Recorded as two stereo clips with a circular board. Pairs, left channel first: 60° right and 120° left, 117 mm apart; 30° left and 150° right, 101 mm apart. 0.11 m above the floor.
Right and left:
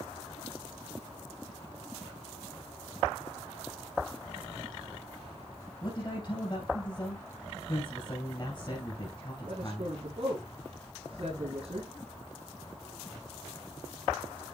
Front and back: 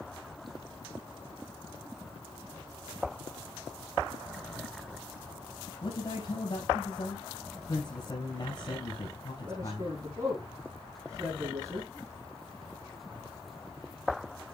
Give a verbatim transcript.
What did I tell her about Pizza's life? Princess, I mean, Matt said you could talk to the boat.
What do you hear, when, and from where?
5.8 s a man speaking: 15° right, 3 m
9.4 s a woman speaking: 155° left, 5 m